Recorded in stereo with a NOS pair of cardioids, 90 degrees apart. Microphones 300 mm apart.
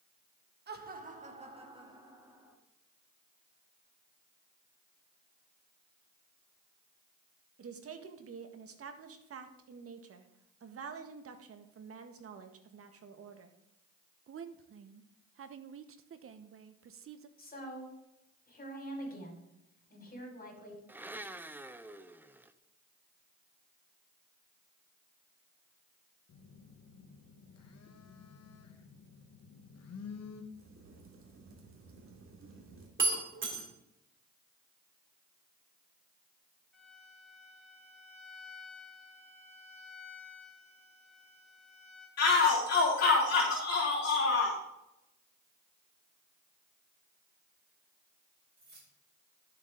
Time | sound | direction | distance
0.7 | laughter | 35° right | 2 m
7.6 | a woman speaking | 50° right | 1.8 m
14.3 | a woman speaking | 45° right | 1.2 m
17.4 | a woman speaking | 30° left | 5.5 m
20.9 | a blender | 5° right | 0.8 m
26.3 | a phone buzzing | 60° left | 1.4 m
30.5 | a crack | 45° right | 2.5 m
33.0 | breaking glass | 40° right | 3 m
36.7 | a violin | straight ahead | 5 m
42.2 | a shout | 50° left | 3.5 m
48.6 | keys jangling | 35° right | 7 m